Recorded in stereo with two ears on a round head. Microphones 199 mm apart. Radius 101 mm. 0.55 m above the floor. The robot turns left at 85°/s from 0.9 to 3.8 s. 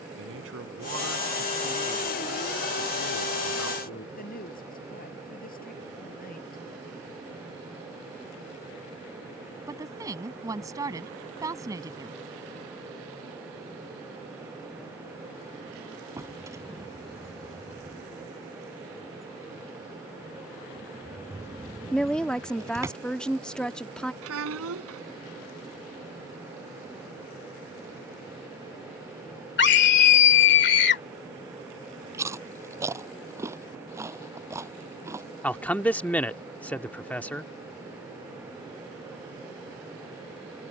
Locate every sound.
0.2 s a man speaking: 60° right; by 4.1 s 55° left
4.2 s a woman speaking: 45° left (ahead or behind)
9.7 s a woman speaking: 15° right (ahead or behind)
16.2 s a drawer: 15° right (ahead or behind)
21.9 s a woman speaking: 5° left (ahead or behind)
24.2 s a child speaking: 75° right (ahead or behind)
29.6 s a scream: 55° left (ahead or behind)
32.1 s chewing: 15° right (ahead or behind)
35.4 s a man speaking: 10° left (ahead or behind)